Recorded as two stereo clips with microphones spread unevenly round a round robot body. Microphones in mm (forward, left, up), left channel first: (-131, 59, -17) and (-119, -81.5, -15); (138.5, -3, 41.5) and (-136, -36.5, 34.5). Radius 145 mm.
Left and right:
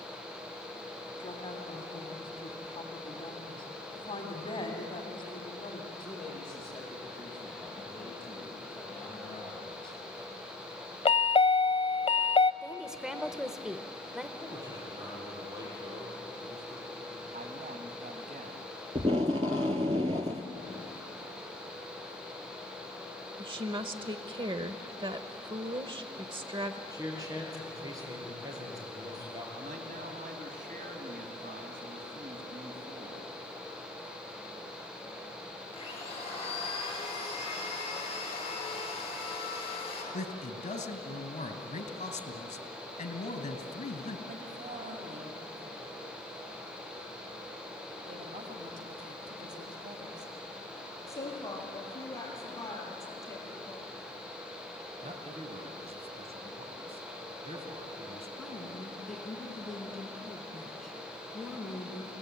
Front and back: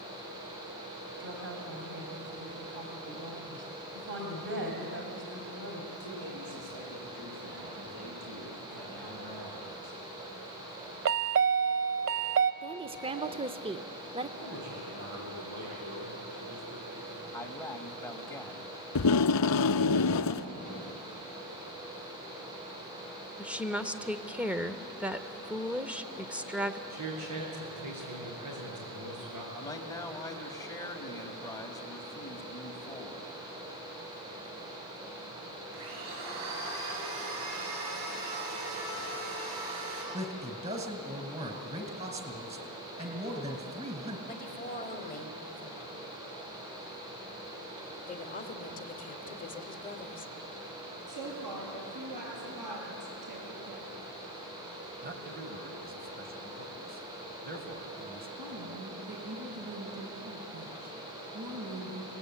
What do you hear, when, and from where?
1.2 s a woman speaking: 145° left, 3 m
5.9 s a man speaking: straight behind, 9.5 m
11.1 s a chime: 145° left, 0.7 m
12.6 s a woman speaking: 165° right, 0.8 m
14.4 s a man speaking: 150° right, 9.5 m
17.3 s a man speaking: 75° right, 2 m
18.9 s tape being pulled: 25° right, 0.8 m
23.4 s a woman speaking: 95° right, 1.1 m
26.9 s a man speaking: 150° right, 8 m
29.5 s a man speaking: 70° right, 3 m
35.7 s a blender: 145° left, 7.5 m
40.1 s a man speaking: 120° left, 3 m
44.3 s a woman speaking: 50° right, 2.5 m
48.1 s a woman speaking: 45° right, 2.0 m
51.1 s a woman speaking: 165° left, 8.5 m
55.0 s a man speaking: 120° right, 3 m
58.4 s a woman speaking: straight behind, 4.5 m